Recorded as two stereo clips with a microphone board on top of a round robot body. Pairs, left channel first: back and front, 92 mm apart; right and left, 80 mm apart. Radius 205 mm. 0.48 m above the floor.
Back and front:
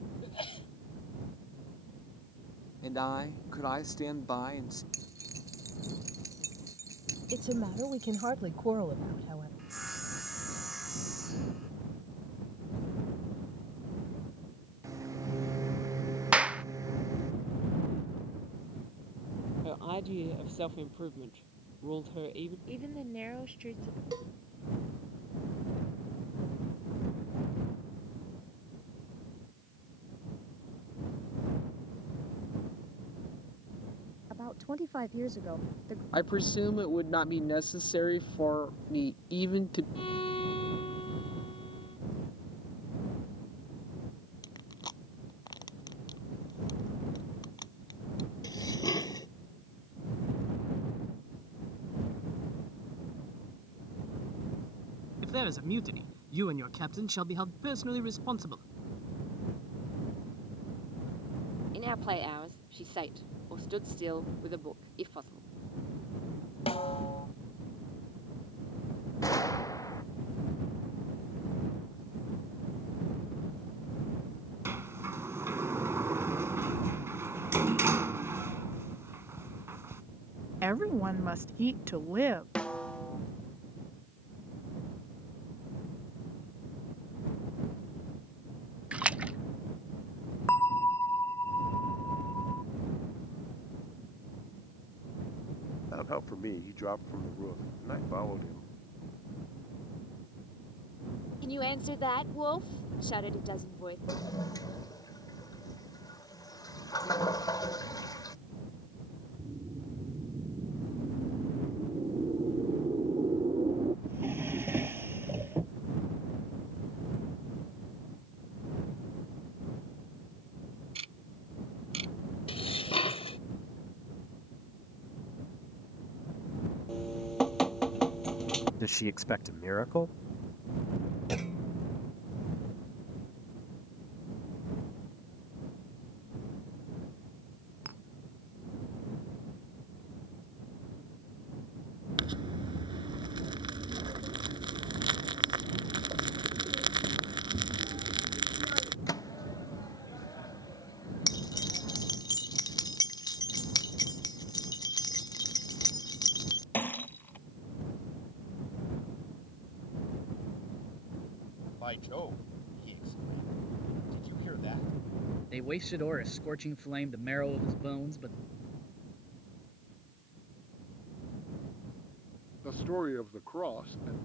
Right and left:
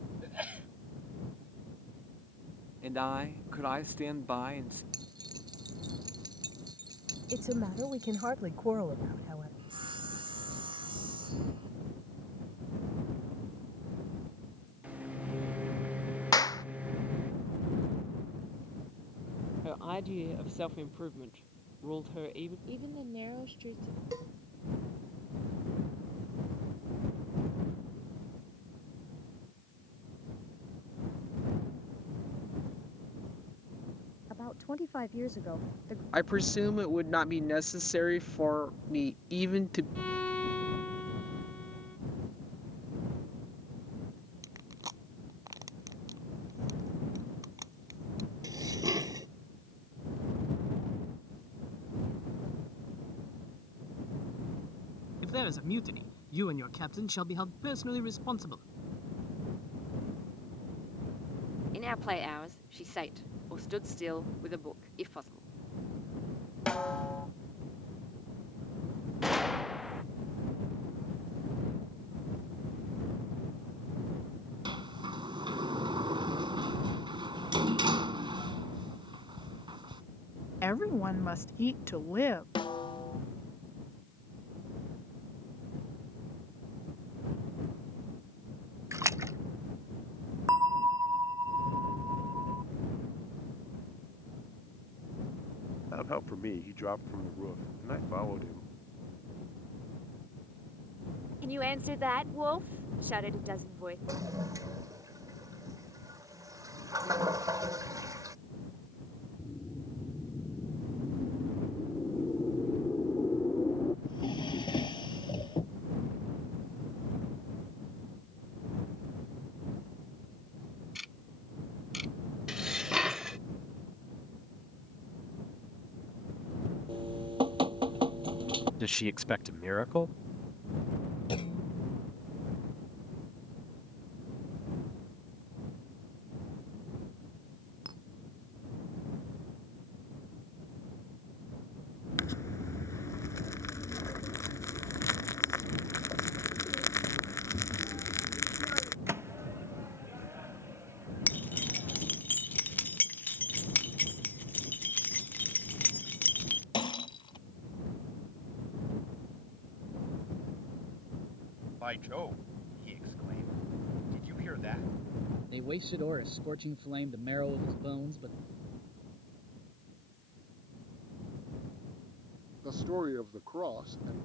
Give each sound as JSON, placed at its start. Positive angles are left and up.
{"t": 0.2, "sound": "a sneeze", "azimuth_deg": 160}
{"t": 2.8, "sound": "a man speaking", "azimuth_deg": 150}
{"t": 4.9, "sound": "keys jangling", "azimuth_deg": 55}
{"t": 7.3, "sound": "a woman speaking", "azimuth_deg": 35}
{"t": 9.6, "sound": "sawing", "azimuth_deg": 90}
{"t": 14.8, "sound": "a microwave", "azimuth_deg": 30}
{"t": 16.3, "sound": "a clap", "azimuth_deg": -75}
{"t": 19.6, "sound": "a woman speaking", "azimuth_deg": 10}
{"t": 22.7, "sound": "a woman speaking", "azimuth_deg": 80}
{"t": 24.1, "sound": "a cowbell", "azimuth_deg": 45}
{"t": 34.3, "sound": "a woman speaking", "azimuth_deg": -40}
{"t": 36.1, "sound": "a woman speaking", "azimuth_deg": -175}
{"t": 40.0, "sound": "a violin", "azimuth_deg": -165}
{"t": 44.4, "sound": "crushing", "azimuth_deg": 135}
{"t": 48.4, "sound": "dishes clattering", "azimuth_deg": 135}
{"t": 55.2, "sound": "a man speaking", "azimuth_deg": -45}
{"t": 61.7, "sound": "a woman speaking", "azimuth_deg": 5}
{"t": 66.7, "sound": "a snare drum", "azimuth_deg": -170}
{"t": 69.2, "sound": "a gunshot", "azimuth_deg": 175}
{"t": 74.7, "sound": "a sliding door", "azimuth_deg": 65}
{"t": 80.6, "sound": "a woman speaking", "azimuth_deg": -50}
{"t": 82.5, "sound": "a snare drum", "azimuth_deg": -100}
{"t": 88.9, "sound": "a splash", "azimuth_deg": 70}
{"t": 90.5, "sound": "a bell", "azimuth_deg": 125}
{"t": 95.9, "sound": "a man speaking", "azimuth_deg": -140}
{"t": 101.4, "sound": "a woman speaking", "azimuth_deg": 155}
{"t": 104.1, "sound": "a toilet flushing", "azimuth_deg": 135}
{"t": 109.4, "sound": "a whoosh", "azimuth_deg": -25}
{"t": 114.0, "sound": "a drawer", "azimuth_deg": -65}
{"t": 121.0, "sound": "ticking", "azimuth_deg": 0}
{"t": 122.5, "sound": "dishes clattering", "azimuth_deg": 175}
{"t": 126.9, "sound": "dripping", "azimuth_deg": 95}
{"t": 128.8, "sound": "a man speaking", "azimuth_deg": -165}
{"t": 131.3, "sound": "a clunk", "azimuth_deg": -85}
{"t": 137.8, "sound": "a clink", "azimuth_deg": 70}
{"t": 142.2, "sound": "crumpling", "azimuth_deg": -35}
{"t": 149.1, "sound": "a microwave", "azimuth_deg": 140}
{"t": 151.3, "sound": "keys jangling", "azimuth_deg": -155}
{"t": 156.7, "sound": "breaking glass", "azimuth_deg": -110}
{"t": 161.8, "sound": "a man speaking", "azimuth_deg": 160}
{"t": 165.5, "sound": "a man speaking", "azimuth_deg": 95}
{"t": 172.6, "sound": "a man speaking", "azimuth_deg": 110}